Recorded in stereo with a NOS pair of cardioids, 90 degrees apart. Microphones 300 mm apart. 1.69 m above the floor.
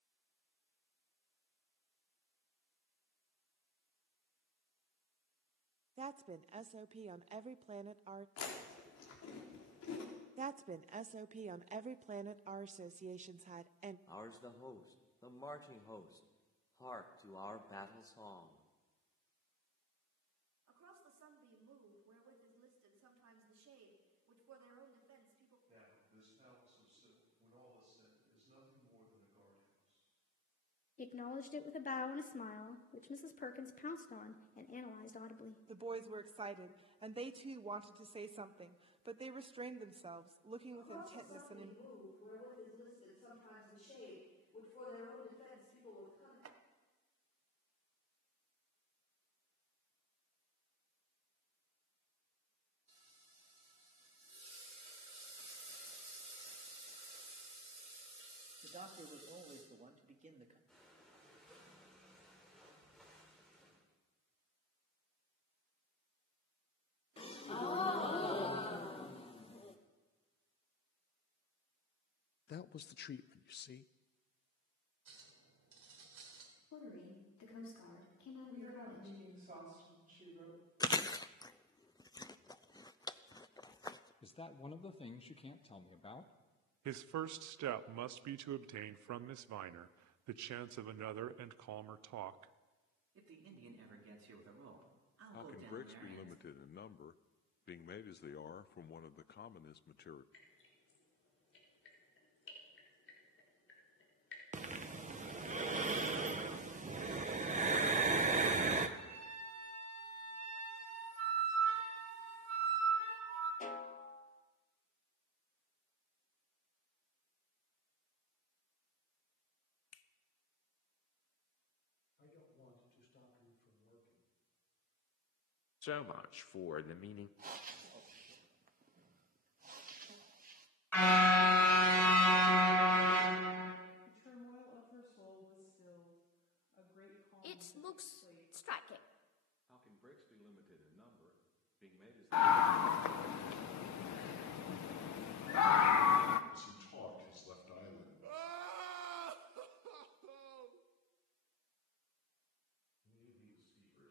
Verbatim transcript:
That's been S O P on Every Planet Art. That's been S O P on Every Planet Our Association's had, and ours the host, the marching host. Hark to our battle song. Across the sunbeam move, wherewith is listed sometimes the shade, which for their own defense people... Now, this palace of silk, when all is said, is nothing more than a guardhouse. He acknowledged it with a bow and a smile, which Missus Perkins pounced on and analyzed audibly. The boys were excited, and they too wanted to say something, but they restrained themselves, looking with Across intentness the and... move, wherewith is listed sometimes the shade, which for their own defense people will come at. The doctor was always the one to begin the country. Oh. That was the treatment, you see. Flurry, the Coast Guard, came out of your college. Exhausted, she wrote. Is that one of the things you can't tell me about? His first step must be to obtain from Miss Viner the chance of another and calmer talk. If the Indian ever gets here with a rope, I'll How can bricks be limited in number, being made as they are from one of the commonest materials? So much for the meaning. It looks striking. How can bricks be limited in number, being made as... As he talked, his left eyelid.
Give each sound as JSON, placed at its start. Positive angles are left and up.
{"t": 6.0, "sound": "a woman speaking", "azimuth_deg": -20, "distance_m": 0.6}
{"t": 8.4, "sound": "chewing", "azimuth_deg": 60, "distance_m": 4.0}
{"t": 10.4, "sound": "a woman speaking", "azimuth_deg": -25, "distance_m": 0.6}
{"t": 14.1, "sound": "a man speaking", "azimuth_deg": 10, "distance_m": 1.7}
{"t": 20.7, "sound": "a woman speaking", "azimuth_deg": -60, "distance_m": 3.5}
{"t": 25.7, "sound": "a man speaking", "azimuth_deg": -20, "distance_m": 8.5}
{"t": 31.0, "sound": "a woman speaking", "azimuth_deg": 25, "distance_m": 1.4}
{"t": 35.7, "sound": "a woman speaking", "azimuth_deg": -20, "distance_m": 1.1}
{"t": 40.7, "sound": "a woman speaking", "azimuth_deg": 25, "distance_m": 7.5}
{"t": 46.5, "sound": "chopping", "azimuth_deg": -50, "distance_m": 1.5}
{"t": 52.9, "sound": "frying", "azimuth_deg": -20, "distance_m": 8.0}
{"t": 58.6, "sound": "a man speaking", "azimuth_deg": -25, "distance_m": 2.5}
{"t": 60.7, "sound": "breathing", "azimuth_deg": 5, "distance_m": 5.5}
{"t": 67.2, "sound": "a gasp", "azimuth_deg": 20, "distance_m": 1.8}
{"t": 72.5, "sound": "a man speaking", "azimuth_deg": 35, "distance_m": 0.5}
{"t": 75.1, "sound": "a clink", "azimuth_deg": -50, "distance_m": 4.0}
{"t": 76.7, "sound": "a woman speaking", "azimuth_deg": 65, "distance_m": 4.5}
{"t": 78.5, "sound": "a woman speaking", "azimuth_deg": -25, "distance_m": 8.5}
{"t": 80.8, "sound": "chewing", "azimuth_deg": 15, "distance_m": 0.6}
{"t": 84.2, "sound": "a man speaking", "azimuth_deg": 20, "distance_m": 1.1}
{"t": 86.8, "sound": "a man speaking", "azimuth_deg": -70, "distance_m": 0.9}
{"t": 93.2, "sound": "a man speaking", "azimuth_deg": -50, "distance_m": 3.5}
{"t": 95.3, "sound": "a man speaking", "azimuth_deg": 35, "distance_m": 0.7}
{"t": 100.3, "sound": "dripping", "azimuth_deg": 45, "distance_m": 4.0}
{"t": 104.5, "sound": "breathing", "azimuth_deg": -25, "distance_m": 1.2}
{"t": 109.0, "sound": "a flute", "azimuth_deg": -55, "distance_m": 4.5}
{"t": 113.6, "sound": "a snare drum", "azimuth_deg": 25, "distance_m": 1.0}
{"t": 119.9, "sound": "a finger snap", "azimuth_deg": 55, "distance_m": 1.0}
{"t": 122.2, "sound": "a man speaking", "azimuth_deg": 35, "distance_m": 7.0}
{"t": 125.8, "sound": "a man speaking", "azimuth_deg": 50, "distance_m": 0.8}
{"t": 127.4, "sound": "breathing", "azimuth_deg": -30, "distance_m": 1.0}
{"t": 130.9, "sound": "a car horn", "azimuth_deg": 5, "distance_m": 7.5}
{"t": 134.1, "sound": "a woman speaking", "azimuth_deg": 35, "distance_m": 3.0}
{"t": 137.4, "sound": "a woman speaking", "azimuth_deg": 60, "distance_m": 1.0}
{"t": 139.7, "sound": "a man speaking", "azimuth_deg": 0, "distance_m": 2.5}
{"t": 142.3, "sound": "a scream", "azimuth_deg": 65, "distance_m": 1.6}
{"t": 146.5, "sound": "a man speaking", "azimuth_deg": 65, "distance_m": 4.5}
{"t": 148.2, "sound": "crying", "azimuth_deg": -65, "distance_m": 1.1}
{"t": 153.0, "sound": "a man speaking", "azimuth_deg": 35, "distance_m": 6.5}